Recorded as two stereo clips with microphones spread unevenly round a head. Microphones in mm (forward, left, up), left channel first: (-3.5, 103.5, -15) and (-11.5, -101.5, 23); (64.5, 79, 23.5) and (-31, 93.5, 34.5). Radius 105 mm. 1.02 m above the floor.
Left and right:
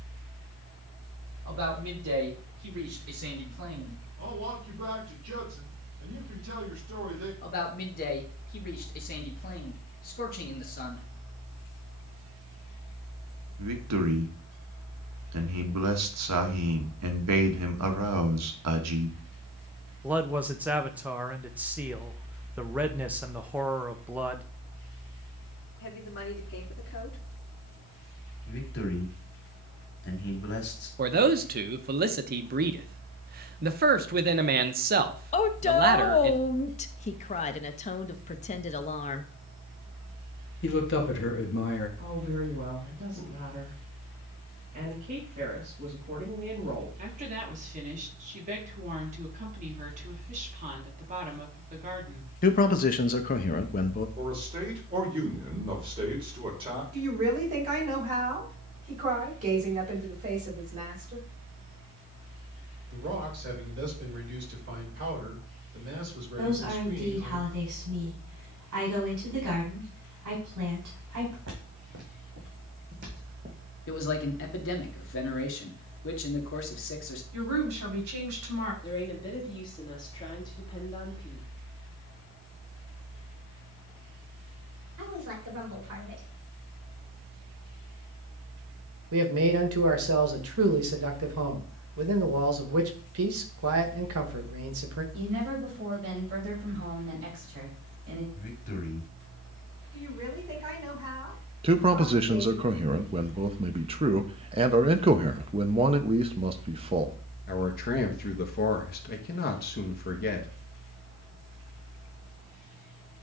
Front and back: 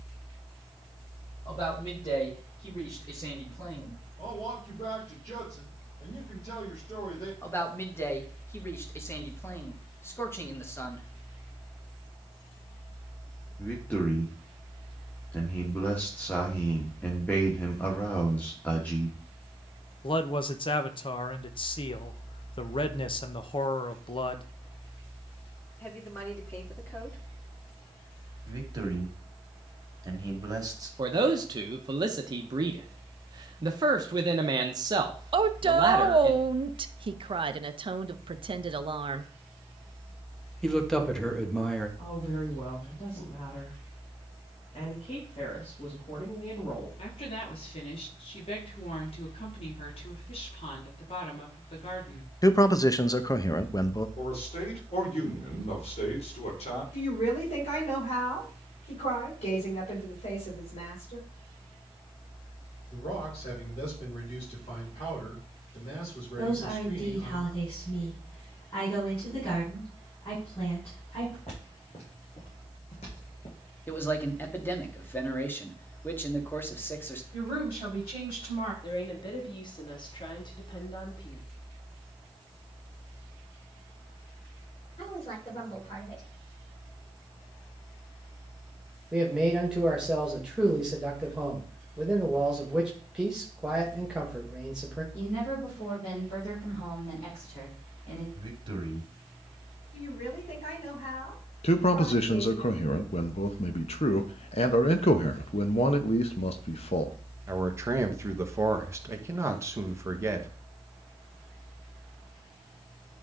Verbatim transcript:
About midday, he reached a sandy plain. I'll walk you back to Judson, and you can tell your story there. About midday, he reached a sandy plain, scorching in the sun. Victory. Then he blessed Sahim and bade him arouse Ajit. Blood was its avatar and its seal, the redness and the horror of blood. Have you the money to pay for the coat? Victory. And he blessed. For those two, felicity breedeth. The first within a man's self. Oh, don't! The latter in... he cried in a tone of pretended alarm. He looked up at her, admired. Oh, very well. It doesn't matter. And Kate Ferris was accordingly enrolled. After that was finished, she begged Huorn to accompany her to a fish pond at the bottom of the garden. Two propositions are coherent when both... For a state or union of states to attack... Do you really think I know how? He cried, gazing up into the face of his master. The rocks having thus been reduced to fine powder, the mass was ready. Those are indeed holidays to me. I go into the garden, I plant, I... It was like an epidemic of veneration, which in the course of six or... Your room shall be changed tomorrow. There ain't a bit of use in us trying to depend on Pete. I always like the rumble part of it. We have made unto ourselves a truly seductive home, within the walls of which peace, quiet, and comfort reign supreme. You've never before been further from home than Exeter, and Victory. Do you really think I know how? Two propositions are coherent when both may be true, and are incoherent when one at least must be full. Our tramp through the forest I cannot soon forget.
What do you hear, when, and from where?
1.4 s a man speaking: 75° right, 6 m
4.2 s a man speaking: 75° right, 5.5 m
7.4 s a man speaking: 50° left, 1.9 m
13.6 s a man speaking: 85° right, 1.2 m
20.0 s a man speaking: 5° right, 0.7 m
25.8 s a woman speaking: 55° left, 2 m
28.5 s a man speaking: 120° left, 2 m
31.0 s a man speaking: 140° right, 0.7 m
35.3 s a woman speaking: 140° left, 0.7 m
40.6 s a man speaking: 75° left, 1.8 m
42.0 s a woman speaking: 40° right, 5.5 m
47.0 s a woman speaking: 35° right, 2 m
52.4 s a man speaking: 40° left, 0.8 m
54.2 s a man speaking: 25° right, 3 m
56.9 s a woman speaking: 35° right, 3.5 m
62.9 s a man speaking: 50° right, 5 m
66.4 s a woman speaking: 70° right, 4 m
71.5 s footsteps: 70° right, 3.5 m; by 73.6 s 30° right, 3 m
73.9 s a man speaking: 60° left, 1.7 m
77.3 s a woman speaking: 70° right, 4.5 m
78.8 s a woman speaking: 20° left, 2 m
85.0 s a woman speaking: 65° right, 4 m
89.1 s a man speaking: 100° right, 1.3 m
95.1 s a woman speaking: 55° right, 6 m
98.3 s a man speaking: 140° left, 2 m
99.9 s a woman speaking: 25° right, 3.5 m
101.6 s a man speaking: 25° right, 0.7 m
107.5 s a man speaking: 110° left, 1.3 m